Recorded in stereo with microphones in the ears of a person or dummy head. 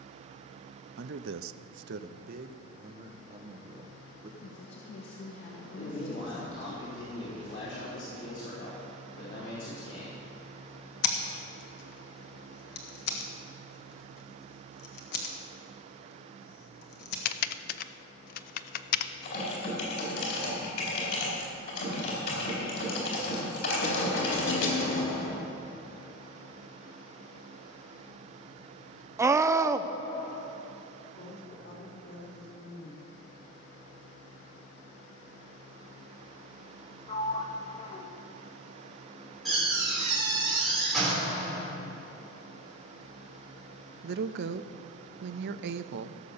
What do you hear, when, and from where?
1.0 s a man speaking: 65° right (ahead or behind), 0.6 m; by 4.3 s 25° right (ahead or behind), 1.7 m
4.4 s a woman speaking: 80° left, 1.7 m
5.7 s a man speaking: 75° left (ahead or behind), 4 m
11.0 s scissors: 75° left (ahead or behind), 1.3 m
17.2 s typing on a keyboard: 60° left (ahead or behind), 0.5 m
19.2 s typing on a keyboard: 60° left (ahead or behind), 4.5 m
23.7 s knocking: 80° left, 3 m
29.2 s a scream: 15° right (ahead or behind), 0.5 m
31.1 s a woman speaking: 75° left (ahead or behind), 5 m
37.1 s a sliding door: 30° left (ahead or behind), 1.1 m
39.5 s a door slam: centre (ahead or behind), 4 m
44.0 s a woman speaking: 65° right (ahead or behind), 0.6 m